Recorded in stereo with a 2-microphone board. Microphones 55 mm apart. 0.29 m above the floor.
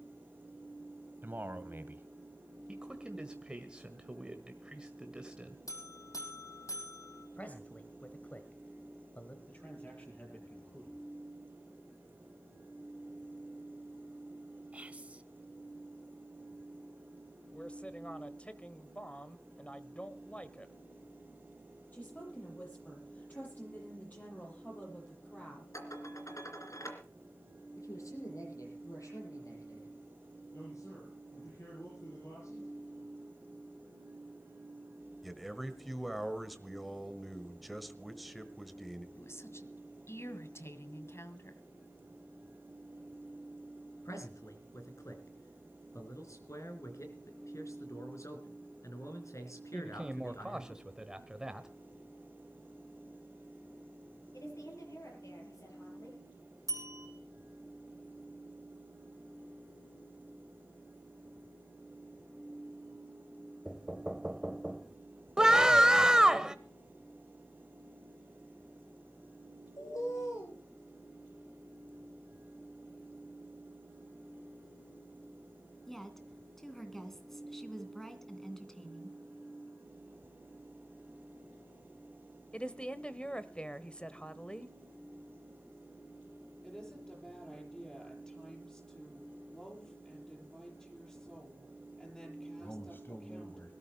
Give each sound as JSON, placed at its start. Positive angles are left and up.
{"t": 1.2, "sound": "a man speaking", "side_deg": -40, "distance_m": 1.5}
{"t": 2.7, "sound": "a man speaking", "side_deg": -15, "distance_m": 1.5}
{"t": 5.7, "sound": "a buzzer", "side_deg": 90, "distance_m": 3.0}
{"t": 7.4, "sound": "a man speaking", "side_deg": 30, "distance_m": 1.8}
{"t": 9.5, "sound": "a man speaking", "side_deg": 35, "distance_m": 7.0}
{"t": 14.7, "sound": "whispering", "side_deg": -25, "distance_m": 1.1}
{"t": 17.5, "sound": "a man speaking", "side_deg": 25, "distance_m": 1.0}
{"t": 21.9, "sound": "a woman speaking", "side_deg": 30, "distance_m": 8.5}
{"t": 25.7, "sound": "dishes clattering", "side_deg": 75, "distance_m": 3.0}
{"t": 27.8, "sound": "a man speaking", "side_deg": 80, "distance_m": 9.5}
{"t": 30.5, "sound": "a man speaking", "side_deg": 60, "distance_m": 8.5}
{"t": 35.2, "sound": "a man speaking", "side_deg": 0, "distance_m": 1.4}
{"t": 39.1, "sound": "a woman speaking", "side_deg": 55, "distance_m": 1.8}
{"t": 44.0, "sound": "a man speaking", "side_deg": 70, "distance_m": 4.0}
{"t": 49.7, "sound": "a man speaking", "side_deg": -10, "distance_m": 0.9}
{"t": 54.3, "sound": "a woman speaking", "side_deg": 75, "distance_m": 8.5}
{"t": 56.7, "sound": "a bell", "side_deg": -85, "distance_m": 4.5}
{"t": 63.6, "sound": "knocking", "side_deg": -10, "distance_m": 0.6}
{"t": 65.4, "sound": "a scream", "side_deg": -10, "distance_m": 1.0}
{"t": 69.8, "sound": "a bird", "side_deg": 90, "distance_m": 5.5}
{"t": 75.9, "sound": "a woman speaking", "side_deg": 5, "distance_m": 2.5}
{"t": 82.5, "sound": "a woman speaking", "side_deg": 20, "distance_m": 0.9}
{"t": 86.6, "sound": "a woman speaking", "side_deg": 15, "distance_m": 7.5}
{"t": 92.6, "sound": "a man speaking", "side_deg": 45, "distance_m": 1.8}